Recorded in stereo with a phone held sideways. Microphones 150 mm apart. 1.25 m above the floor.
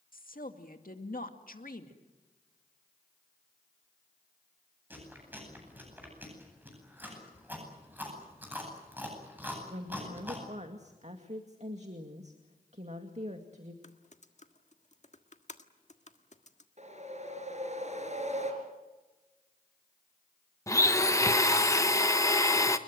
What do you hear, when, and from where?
0.1 s a woman speaking: 70° left (ahead or behind), 2.5 m
4.9 s chewing: 10° right (ahead or behind), 9 m
9.7 s a woman speaking: 50° right (ahead or behind), 2 m
13.8 s typing on a keyboard: 50° left (ahead or behind), 1.6 m
16.8 s a whoosh: 50° right (ahead or behind), 4 m
20.7 s a blender: 20° left (ahead or behind), 1.4 m